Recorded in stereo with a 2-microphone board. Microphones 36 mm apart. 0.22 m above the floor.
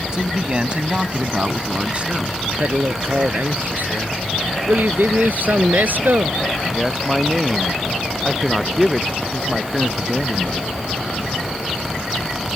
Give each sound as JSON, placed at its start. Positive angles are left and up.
{"t": 0.1, "sound": "a man speaking", "side_deg": -25}
{"t": 2.4, "sound": "a man speaking", "side_deg": -65}
{"t": 6.7, "sound": "a man speaking", "side_deg": -5}